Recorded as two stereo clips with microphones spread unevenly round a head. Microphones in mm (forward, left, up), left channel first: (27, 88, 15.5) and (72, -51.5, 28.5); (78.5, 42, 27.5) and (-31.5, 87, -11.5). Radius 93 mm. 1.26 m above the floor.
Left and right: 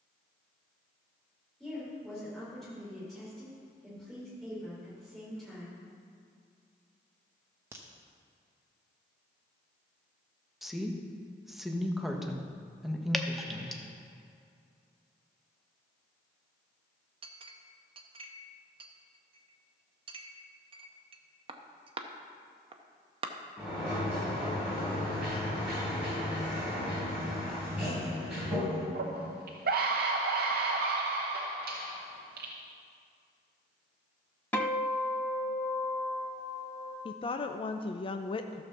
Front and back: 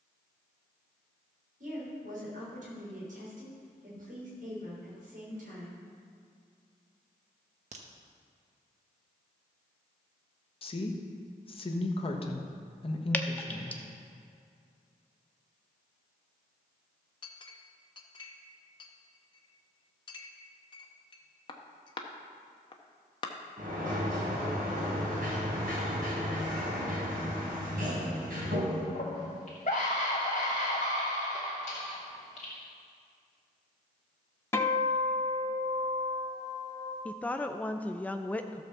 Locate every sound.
1.6 s a woman speaking: 165° right, 4 m
7.7 s a crack: 145° right, 0.7 m
10.6 s a woman speaking: 15° left, 1.3 m
13.1 s dripping: 10° left, 0.8 m
17.2 s a clink: 35° right, 0.8 m
23.6 s a sliding door: 155° right, 3.5 m
28.9 s a scream: 70° right, 0.9 m
34.5 s a guitar: 30° left, 2 m
37.0 s a woman speaking: 55° left, 0.5 m